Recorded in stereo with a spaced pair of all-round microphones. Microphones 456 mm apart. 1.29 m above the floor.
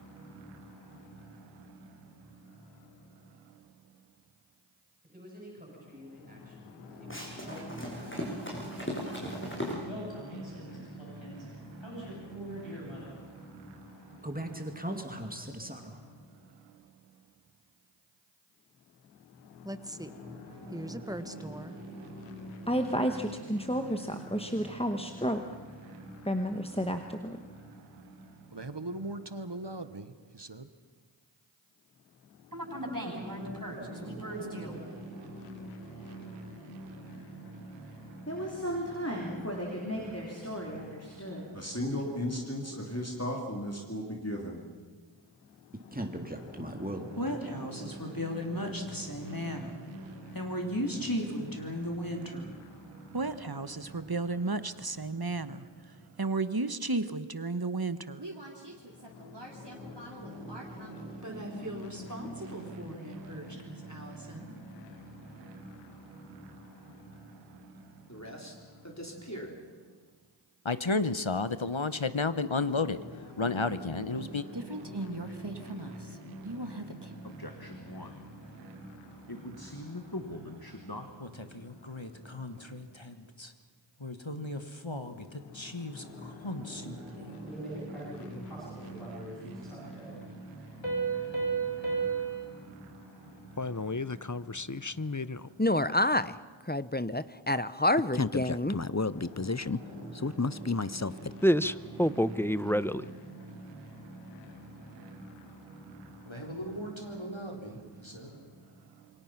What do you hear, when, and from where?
5.0 s a man speaking: 20° right (ahead or behind), 7 m
7.1 s running footsteps: 25° left (ahead or behind), 4.5 m
9.8 s a man speaking: 75° left (ahead or behind), 9 m
14.2 s a man speaking: 20° right (ahead or behind), 2.5 m
19.6 s a woman speaking: 10° right (ahead or behind), 1.3 m
22.7 s a woman speaking: 15° left (ahead or behind), 1.0 m
28.5 s a man speaking: 65° right (ahead or behind), 1.3 m
32.5 s a woman speaking: 45° right (ahead or behind), 10 m
38.3 s a woman speaking: 30° left (ahead or behind), 3.5 m
41.5 s a man speaking: 35° left (ahead or behind), 2.5 m
45.7 s a man speaking: 20° right (ahead or behind), 1.8 m
47.2 s a woman speaking: 45° left (ahead or behind), 3.5 m
53.1 s a woman speaking: 50° right (ahead or behind), 1.0 m
58.2 s a woman speaking: 65° right (ahead or behind), 2.5 m
61.2 s a woman speaking: 40° right (ahead or behind), 4.5 m
68.1 s a man speaking: 35° left (ahead or behind), 4 m
70.7 s a man speaking: 85° left, 0.9 m
74.5 s a woman speaking: 60° right (ahead or behind), 1.9 m
77.2 s a man speaking: 50° left (ahead or behind), 1.6 m
81.2 s a woman speaking: 80° left, 1.7 m
87.5 s a man speaking: centre (ahead or behind), 9 m
90.8 s a piano: 90° left, 5 m
93.6 s a man speaking: 40° left (ahead or behind), 0.6 m
95.6 s a woman speaking: 20° left (ahead or behind), 0.7 m
98.0 s a man speaking: 35° left (ahead or behind), 0.6 m
101.4 s a man speaking: 5° left (ahead or behind), 0.6 m
106.2 s a man speaking: 85° left, 4.5 m